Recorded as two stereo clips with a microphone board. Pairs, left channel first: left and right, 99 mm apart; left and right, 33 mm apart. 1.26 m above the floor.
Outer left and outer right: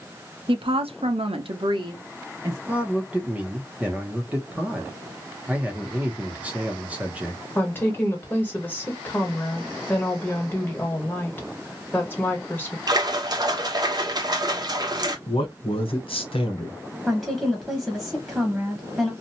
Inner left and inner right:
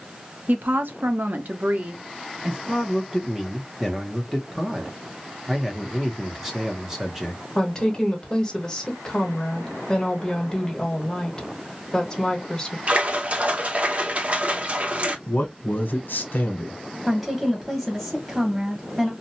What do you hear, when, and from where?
0.5 s a woman speaking: 60° right (ahead or behind), 0.7 m; by 2.6 s 35° right (ahead or behind), 1.2 m
2.7 s a man speaking: 15° right (ahead or behind), 0.7 m
7.5 s a woman speaking: 20° left (ahead or behind), 1.2 m
12.9 s a splash: 45° right (ahead or behind), 0.6 m
15.3 s a man speaking: 70° left (ahead or behind), 1.1 m
17.1 s a woman speaking: 5° right (ahead or behind), 0.8 m